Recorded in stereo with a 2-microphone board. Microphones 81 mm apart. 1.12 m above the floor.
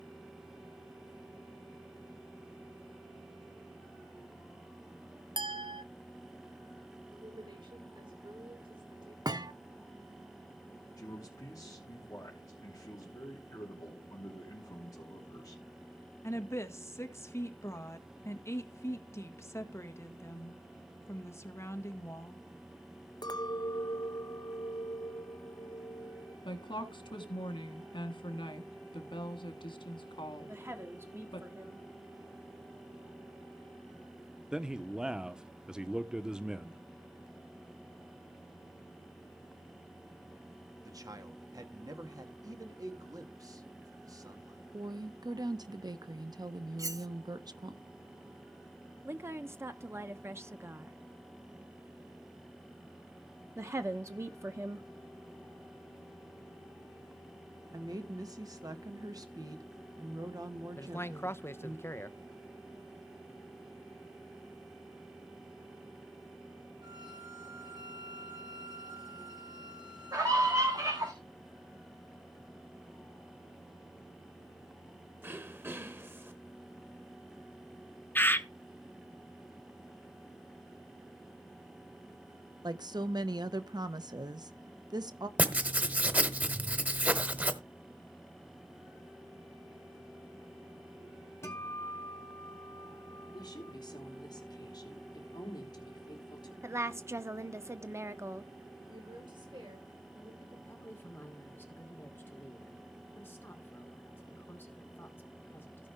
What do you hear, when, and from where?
5.4 s a clink: 80° right, 0.6 m
7.1 s a woman speaking: 75° right (ahead or behind), 3.5 m
9.2 s a thud: 55° right (ahead or behind), 0.9 m
11.0 s a man speaking: 35° left (ahead or behind), 3 m
16.2 s a woman speaking: 35° left (ahead or behind), 1.6 m
23.2 s a clink: 60° left (ahead or behind), 0.7 m
26.4 s a woman speaking: 80° left, 1.7 m
30.5 s a woman speaking: 30° right (ahead or behind), 2 m
34.5 s a man speaking: 10° right (ahead or behind), 0.8 m
40.9 s a man speaking: 50° right (ahead or behind), 1.4 m
44.7 s a woman speaking: 60° right (ahead or behind), 0.7 m
46.8 s cutlery clinking: 45° right (ahead or behind), 0.5 m
49.0 s a woman speaking: 35° right (ahead or behind), 0.6 m
53.6 s a woman speaking: 35° right (ahead or behind), 0.7 m
57.7 s a woman speaking: 50° right (ahead or behind), 1.5 m
60.8 s a man speaking: 30° left (ahead or behind), 0.8 m
66.8 s a violin: 65° right (ahead or behind), 3.5 m
70.1 s a scream: 60° right (ahead or behind), 3.5 m
75.2 s throat clearing: 30° right (ahead or behind), 1.1 m
78.2 s a bird: 25° left (ahead or behind), 0.8 m
82.6 s a woman speaking: 60° right (ahead or behind), 0.9 m
85.4 s writing: 20° right (ahead or behind), 1.2 m
91.4 s a guitar: 35° left (ahead or behind), 2.5 m
93.3 s a woman speaking: 55° left (ahead or behind), 3 m
96.6 s a woman speaking: 35° right (ahead or behind), 0.8 m
98.9 s a woman speaking: 75° right (ahead or behind), 5.5 m
100.7 s a woman speaking: 25° left (ahead or behind), 3 m